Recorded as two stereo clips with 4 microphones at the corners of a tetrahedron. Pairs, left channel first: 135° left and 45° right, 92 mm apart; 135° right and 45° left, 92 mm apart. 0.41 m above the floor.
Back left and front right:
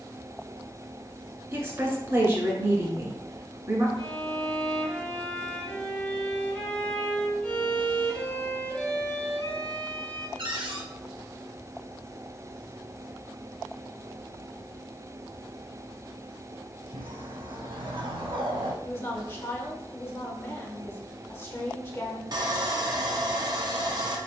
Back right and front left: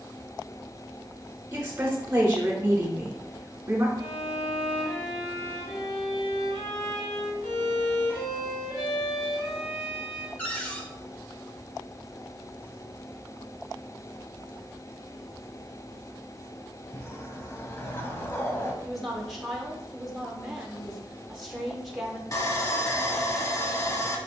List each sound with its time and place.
1.5 s a woman speaking: 10° right, 1.4 m
4.0 s a violin: 150° right, 1.1 m
10.4 s a cupboard door: 60° right, 0.9 m
16.9 s a whoosh: 70° right, 0.6 m
18.8 s a woman speaking: 140° left, 0.9 m
22.3 s sawing: 80° right, 0.7 m